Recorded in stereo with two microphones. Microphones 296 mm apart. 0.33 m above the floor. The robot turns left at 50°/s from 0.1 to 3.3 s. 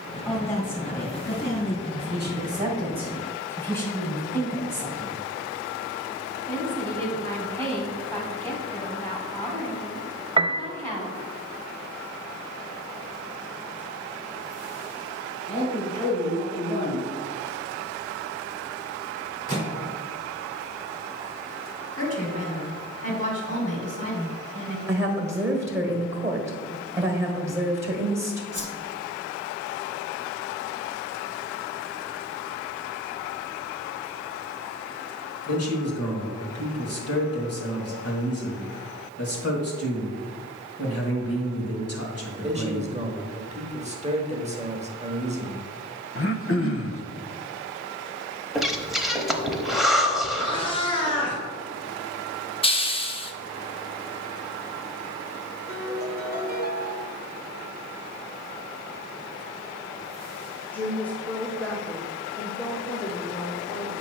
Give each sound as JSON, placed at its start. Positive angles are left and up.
{"t": 0.2, "sound": "a woman speaking", "azimuth_deg": 180, "distance_m": 1.9}
{"t": 1.9, "sound": "a woman speaking", "azimuth_deg": -115, "distance_m": 2.5}
{"t": 6.5, "sound": "a woman speaking", "side_deg": 10, "distance_m": 2.5}
{"t": 10.4, "sound": "a piano", "side_deg": -20, "distance_m": 0.6}
{"t": 15.5, "sound": "a man speaking", "side_deg": 20, "distance_m": 3.0}
{"t": 19.5, "sound": "a microwave", "side_deg": 15, "distance_m": 2.0}
{"t": 21.9, "sound": "a woman speaking", "side_deg": 50, "distance_m": 2.0}
{"t": 24.9, "sound": "a woman speaking", "side_deg": -10, "distance_m": 1.4}
{"t": 28.5, "sound": "a whoosh", "side_deg": 40, "distance_m": 1.7}
{"t": 35.5, "sound": "a man speaking", "side_deg": 50, "distance_m": 1.8}
{"t": 42.4, "sound": "a man speaking", "side_deg": -25, "distance_m": 1.0}
{"t": 46.1, "sound": "throat clearing", "side_deg": 45, "distance_m": 0.6}
{"t": 48.5, "sound": "breathing", "side_deg": 0, "distance_m": 0.8}
{"t": 50.4, "sound": "a cat meowing", "side_deg": 15, "distance_m": 2.0}
{"t": 52.6, "sound": "a hiss", "side_deg": 20, "distance_m": 0.5}
{"t": 55.7, "sound": "a piano", "side_deg": -35, "distance_m": 1.1}
{"t": 60.7, "sound": "a woman speaking", "side_deg": 5, "distance_m": 0.9}